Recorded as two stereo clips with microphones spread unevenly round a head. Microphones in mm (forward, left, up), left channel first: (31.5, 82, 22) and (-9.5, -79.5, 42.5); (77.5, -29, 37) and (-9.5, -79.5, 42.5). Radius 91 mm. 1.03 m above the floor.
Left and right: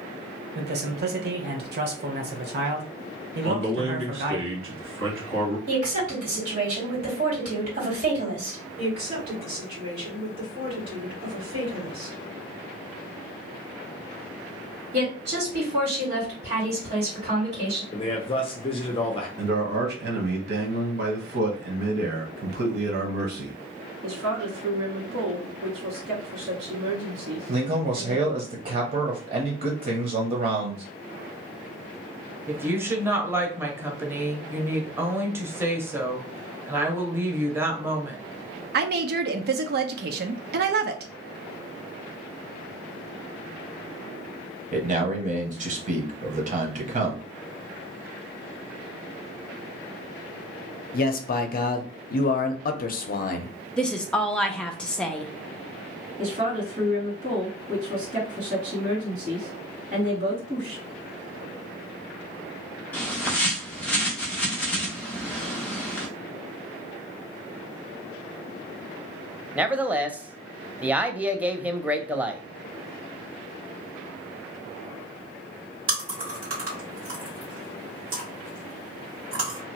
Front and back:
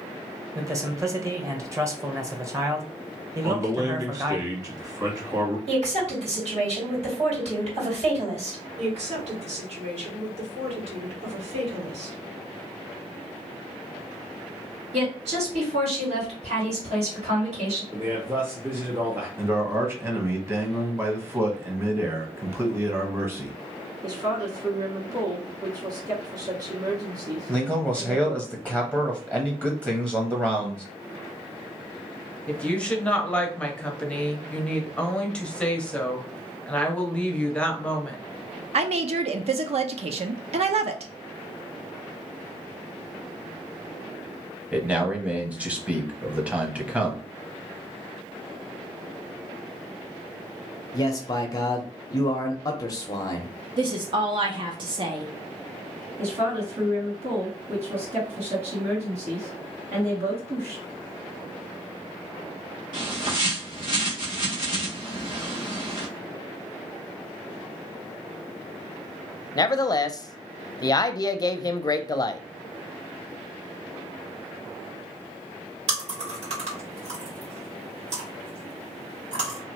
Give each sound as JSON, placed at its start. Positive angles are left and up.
{"t": 0.6, "sound": "a man speaking", "azimuth_deg": -95, "distance_m": 1.0}
{"t": 3.4, "sound": "a man speaking", "azimuth_deg": -95, "distance_m": 1.4}
{"t": 5.7, "sound": "a woman speaking", "azimuth_deg": -145, "distance_m": 2.0}
{"t": 8.8, "sound": "a woman speaking", "azimuth_deg": -140, "distance_m": 2.0}
{"t": 14.9, "sound": "a woman speaking", "azimuth_deg": -140, "distance_m": 2.0}
{"t": 17.9, "sound": "a man speaking", "azimuth_deg": 135, "distance_m": 0.6}
{"t": 19.4, "sound": "a man speaking", "azimuth_deg": -80, "distance_m": 1.1}
{"t": 24.0, "sound": "a woman speaking", "azimuth_deg": -95, "distance_m": 1.7}
{"t": 27.5, "sound": "a man speaking", "azimuth_deg": -80, "distance_m": 1.0}
{"t": 32.5, "sound": "a woman speaking", "azimuth_deg": -30, "distance_m": 0.8}
{"t": 38.7, "sound": "a woman speaking", "azimuth_deg": -135, "distance_m": 0.6}
{"t": 44.7, "sound": "a man speaking", "azimuth_deg": -75, "distance_m": 1.0}
{"t": 50.9, "sound": "a man speaking", "azimuth_deg": 80, "distance_m": 0.6}
{"t": 53.8, "sound": "a woman speaking", "azimuth_deg": 160, "distance_m": 0.6}
{"t": 56.2, "sound": "a woman speaking", "azimuth_deg": -155, "distance_m": 2.0}
{"t": 62.9, "sound": "a bird", "azimuth_deg": 160, "distance_m": 0.7}
{"t": 69.5, "sound": "a man speaking", "azimuth_deg": -20, "distance_m": 0.5}
{"t": 75.9, "sound": "chewing", "azimuth_deg": -150, "distance_m": 2.0}